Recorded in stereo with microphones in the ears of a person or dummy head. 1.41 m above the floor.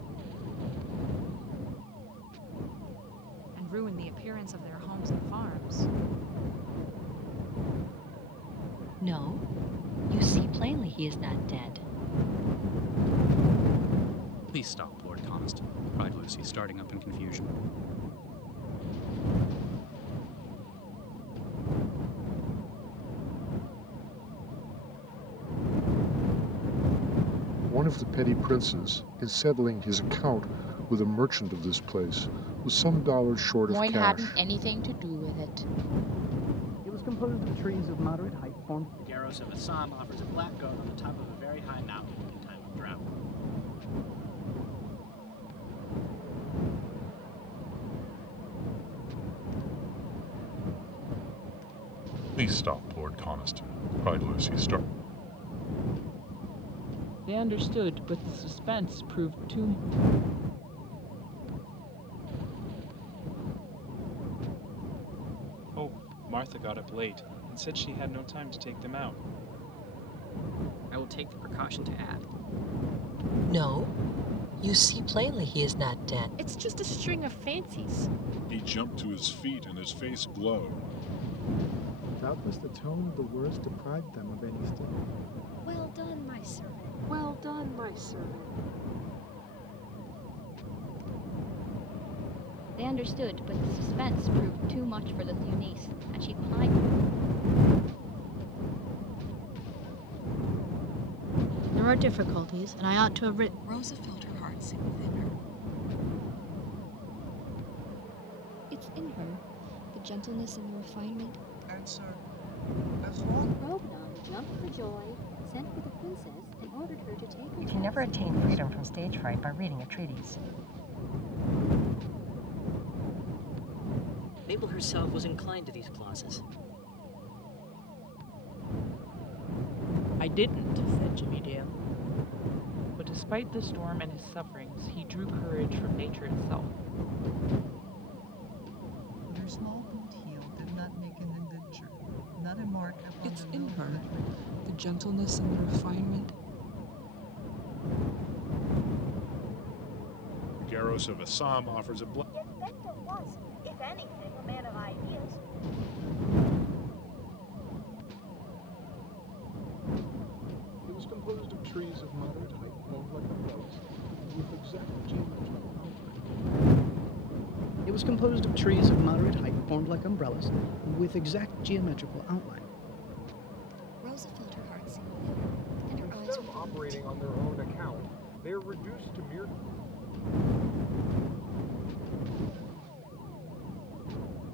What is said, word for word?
and ruin the appearance of their homes and farms. No, you see plainly he is not dead. Please stop, Lord Coniston, cried Lucy, starting up in confusion. One of the petty princes, in settling his account with a merchant of this place, was some dollars short of Moyne cash. Hadn't anything to do with it. It was composed of trees of moderate height formed. The Garros of Assam offers a black goat on the top of a very high mountain in time of drought. Please stop, Lord Coniston, cried Lucy, starting. They understood, but the suspense proved too... Oh, Martha got up late and said she had no time to take them out. I will take the precaution to add. No, you see plainly he is not dead. It's just a string of fancies. He jumped to his feet and his face glowed. Doubtless the tone of the words deprived them of any sleep. Well done, my servant. Well done, my servant. They understood, but the suspense proved too much for little Eunice, and she plied. There are difficulties, and I ought to have written. Rosa felt her heart sink within her. It's in her, the gentleness and the refinement. And sir, as long Grosvenor jumped for joy, sent for the princess, and ordered her to take her. You can never attain freedom from stage fright by reading a treatise. Mabel herself was inclined to these clauses. I didn't, said Jimmy Dale. But despite the storm and his sufferings, he drew courage from nature itself. Her small boot heel did not make an indenture, not a mark upon it's the in her, the gentleness and the refinement. The Garros of Assam offers a bl- Yet Vector was, if anything, a man of ideas. It was composed of trees of moderate height, formed like a belt, with exact chambers of outline. It was composed of trees of moderate height, formed like umbrellas, with exact geometrical outline. Rosa felt her heart sink within her, and her eyes. Instead of operating on their own account, they are reduced to mere.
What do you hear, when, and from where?
3.5 s a woman speaking: 80° right
9.0 s a woman speaking: 10° right (ahead or behind)
14.5 s a man speaking: 80° left
27.7 s a man speaking: 20° right (ahead or behind)
33.7 s a woman speaking: 20° right (ahead or behind)
36.9 s a man speaking: 15° left (ahead or behind)
39.0 s a man speaking: 85° left
52.4 s a man speaking: 10° right (ahead or behind)
57.3 s a woman speaking: 30° right (ahead or behind)
65.8 s a man speaking: 30° right (ahead or behind)
70.9 s a man speaking: 65° right (ahead or behind)
73.5 s a woman speaking: 25° right (ahead or behind)
76.4 s a woman speaking: 35° right (ahead or behind)
78.5 s a man speaking: 75° left (ahead or behind)
82.2 s a man speaking: 80° left
85.7 s a woman speaking: 65° left (ahead or behind)
87.1 s a woman speaking: 20° right (ahead or behind)
92.8 s a woman speaking: 5° right (ahead or behind)
101.8 s a woman speaking: 70° right (ahead or behind)
103.7 s a woman speaking: 65° left (ahead or behind)
108.7 s a woman speaking: 35° right (ahead or behind)
111.7 s a woman speaking: 70° right (ahead or behind)
113.6 s a woman speaking: 20° left (ahead or behind)
117.6 s a man speaking: 10° right (ahead or behind)
124.5 s a man speaking: 80° left
130.2 s a woman speaking: 40° left (ahead or behind)
133.0 s a woman speaking: 10° right (ahead or behind)
139.3 s a woman speaking: 75° right (ahead or behind)
143.2 s a woman speaking: 85° right
150.6 s a man speaking: 70° left (ahead or behind)
152.3 s a woman speaking: 10° left (ahead or behind)
160.9 s a man speaking: 30° right (ahead or behind)
167.9 s a man speaking: 45° left (ahead or behind)
174.0 s a woman speaking: 50° right (ahead or behind)
176.0 s a man speaking: 10° left (ahead or behind)